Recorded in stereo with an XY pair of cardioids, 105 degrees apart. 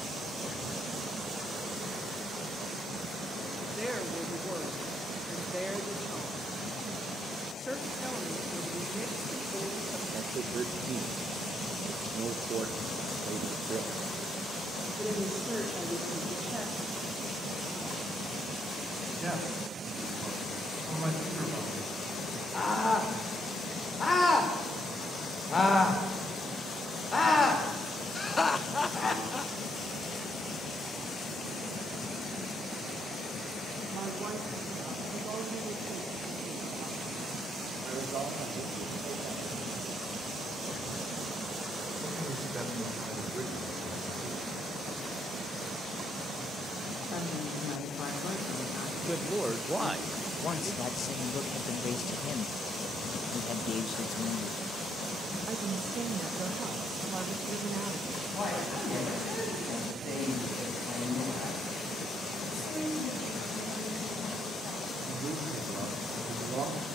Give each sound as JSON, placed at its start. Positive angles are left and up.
{"t": 3.8, "sound": "a woman speaking", "azimuth_deg": -5, "distance_m": 3.0}
{"t": 10.1, "sound": "a man speaking", "azimuth_deg": -50, "distance_m": 1.2}
{"t": 15.0, "sound": "a woman speaking", "azimuth_deg": 0, "distance_m": 3.5}
{"t": 19.2, "sound": "a man speaking", "azimuth_deg": -20, "distance_m": 7.0}
{"t": 22.5, "sound": "a scream", "azimuth_deg": 30, "distance_m": 5.0}
{"t": 28.1, "sound": "laughter", "azimuth_deg": 20, "distance_m": 1.3}
{"t": 33.9, "sound": "a woman speaking", "azimuth_deg": -55, "distance_m": 2.5}
{"t": 37.8, "sound": "a man speaking", "azimuth_deg": -65, "distance_m": 5.0}
{"t": 42.0, "sound": "a man speaking", "azimuth_deg": -20, "distance_m": 4.5}
{"t": 47.1, "sound": "a woman speaking", "azimuth_deg": 65, "distance_m": 4.0}
{"t": 48.9, "sound": "a man speaking", "azimuth_deg": -10, "distance_m": 1.2}
{"t": 50.4, "sound": "a man speaking", "azimuth_deg": 50, "distance_m": 1.2}
{"t": 55.5, "sound": "a woman speaking", "azimuth_deg": -45, "distance_m": 2.5}
{"t": 58.3, "sound": "a woman speaking", "azimuth_deg": 45, "distance_m": 7.5}
{"t": 62.5, "sound": "a woman speaking", "azimuth_deg": 60, "distance_m": 9.5}
{"t": 65.1, "sound": "a man speaking", "azimuth_deg": -55, "distance_m": 4.0}